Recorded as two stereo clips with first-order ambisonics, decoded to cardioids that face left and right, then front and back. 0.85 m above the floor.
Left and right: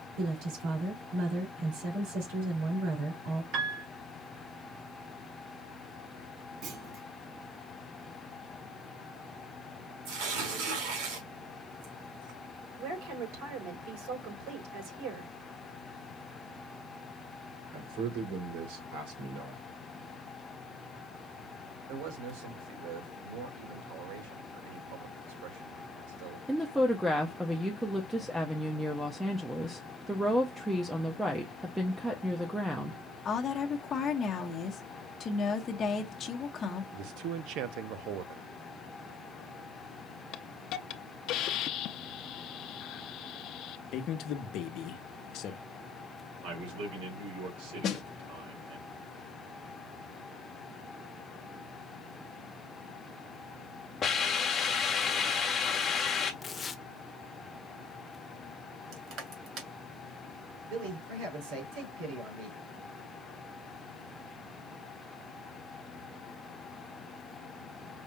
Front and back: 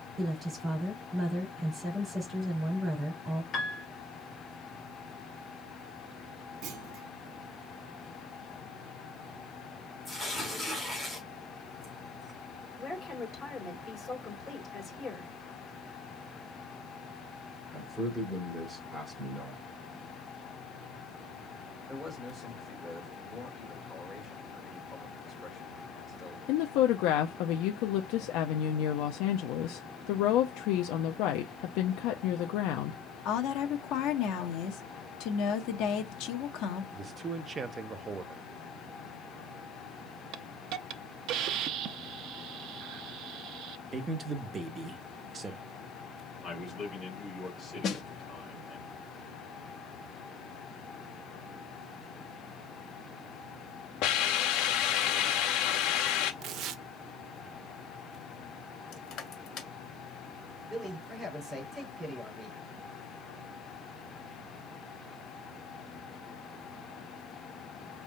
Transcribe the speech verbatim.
He left his father, mother, and seven sisters and one brother, all Where can retirement be so complete as here? And further than this, ask me not. There was no sympathy with, or even toleration for any public expression. Still, in the photograph of a eucalyptus avenue near Los Angeles, the row of trees on the right have been cut near the ground. All that I require now is to know the day that you will come. It is too enchanting the whole of it. Take me to the baby, except I was living in New York City at the time. Billy, for heaven's sake, take pity on me.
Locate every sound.
0.2 s a woman speaking: 100° right, 3.5 m
3.5 s a piano: 50° right, 1.5 m
6.6 s a clunk: 135° right, 1.2 m
10.1 s tearing paper: 90° right, 2.5 m
12.8 s a woman speaking: 70° right, 4 m
17.7 s a man speaking: 90° right, 3 m
21.9 s a man speaking: 80° right, 2.5 m
26.5 s a woman speaking: 5° right, 0.6 m
33.2 s a woman speaking: 30° left, 1.2 m
36.9 s a man speaking: 110° right, 0.7 m
40.3 s a hiss: 135° left, 0.6 m
43.9 s a man speaking: 110° left, 0.9 m
46.4 s a man speaking: 80° right, 3 m
47.8 s a snare drum: 45° left, 1.0 m
54.0 s a hiss: 20° left, 1.3 m
56.4 s tearing paper: 155° left, 0.6 m
58.9 s crushing: 45° right, 2 m
60.7 s a man speaking: 100° right, 3.5 m